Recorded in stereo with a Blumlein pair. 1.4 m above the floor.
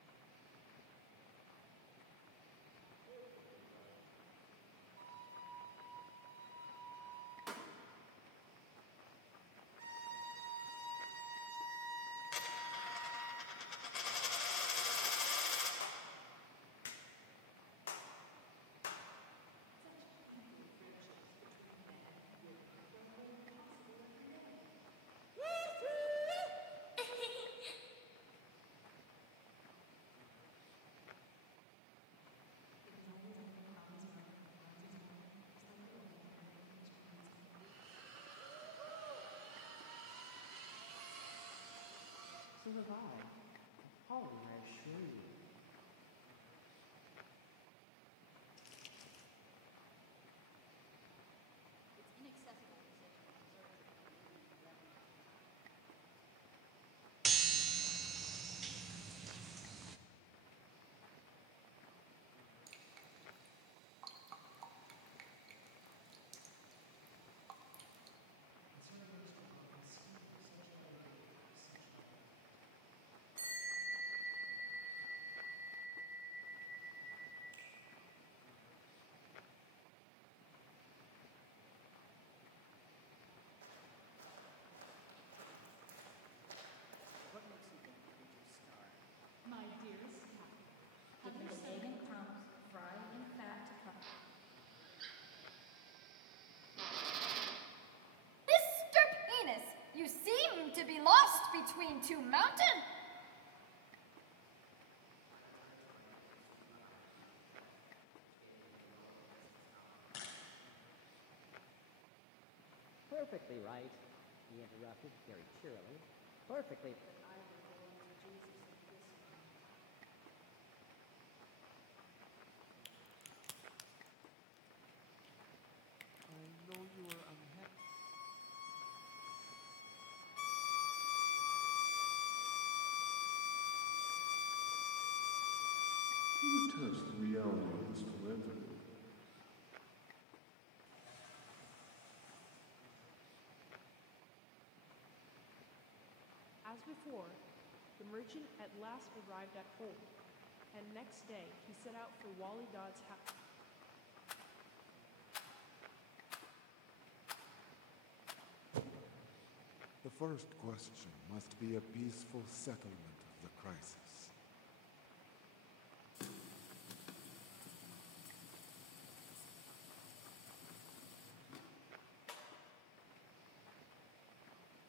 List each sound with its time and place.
3.1 s a man speaking: 45° right, 4 m
5.0 s a violin: 70° right, 3 m
7.5 s a pop: 10° right, 1.8 m
9.8 s a violin: 65° right, 4.5 m
12.3 s a dropped coin: 30° left, 2.5 m
15.8 s a clap: 65° left, 1.1 m
19.8 s a woman speaking: 55° right, 4 m
25.4 s a scream: 10° right, 1.6 m
27.0 s a giggle: 15° left, 1.7 m
32.8 s a woman speaking: 50° left, 4.5 m
37.6 s a splash: 40° right, 1.9 m
42.6 s a woman speaking: 65° left, 0.7 m
48.6 s crumpling: 30° left, 1.3 m
52.0 s a woman speaking: straight ahead, 2.5 m
57.2 s a chime: 20° right, 0.8 m
62.7 s dripping: 30° right, 1.2 m
68.7 s a man speaking: 60° right, 5 m
73.4 s a bell: 65° right, 6 m
77.5 s a finger snap: 65° right, 5 m
83.6 s footsteps: 70° right, 4.5 m
87.2 s a man speaking: 15° right, 1.9 m
89.4 s a woman speaking: 45° right, 1.7 m
91.2 s a woman speaking: 30° left, 3 m
94.0 s a drill: 30° right, 0.8 m
98.5 s a shout: 45° right, 0.7 m
105.3 s a man speaking: 60° right, 5 m
110.1 s a camera shutter: 45° left, 3 m
113.1 s a man speaking: 35° left, 0.6 m
117.0 s a woman speaking: 30° left, 3 m
122.8 s a crack: 5° left, 0.9 m
126.2 s a man speaking: straight ahead, 0.6 m
127.8 s a violin: 60° left, 1.4 m
130.4 s a violin: 35° left, 0.8 m
136.4 s a man speaking: 5° right, 2.5 m
140.9 s a toilet flushing: 55° left, 2 m
146.6 s a woman speaking: 10° left, 0.8 m
153.3 s a rattle: 30° left, 1.0 m
158.7 s a whoosh: 60° right, 0.6 m
160.0 s a man speaking: 40° left, 0.6 m
166.2 s a running tap: 35° left, 1.2 m
172.3 s breaking glass: 20° left, 2.5 m